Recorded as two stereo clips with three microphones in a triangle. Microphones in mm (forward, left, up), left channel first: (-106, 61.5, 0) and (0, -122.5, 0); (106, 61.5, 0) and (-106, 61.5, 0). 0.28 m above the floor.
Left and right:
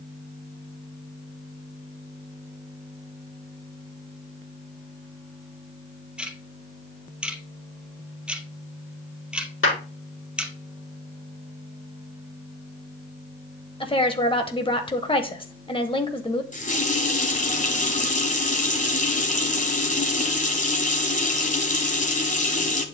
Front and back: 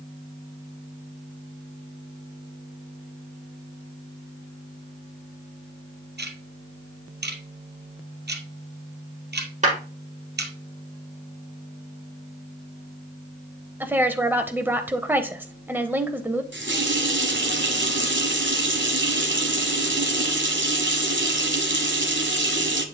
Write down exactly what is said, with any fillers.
Affairs were about to be brought to a crisis, and as Link was the move...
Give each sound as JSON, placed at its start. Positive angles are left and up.
{"t": 6.2, "sound": "ticking", "azimuth_deg": -145, "distance_m": 1.3}
{"t": 9.6, "sound": "a clap", "azimuth_deg": 125, "distance_m": 5.0}
{"t": 13.8, "sound": "a woman speaking", "azimuth_deg": 115, "distance_m": 0.9}
{"t": 16.5, "sound": "a running tap", "azimuth_deg": 170, "distance_m": 1.3}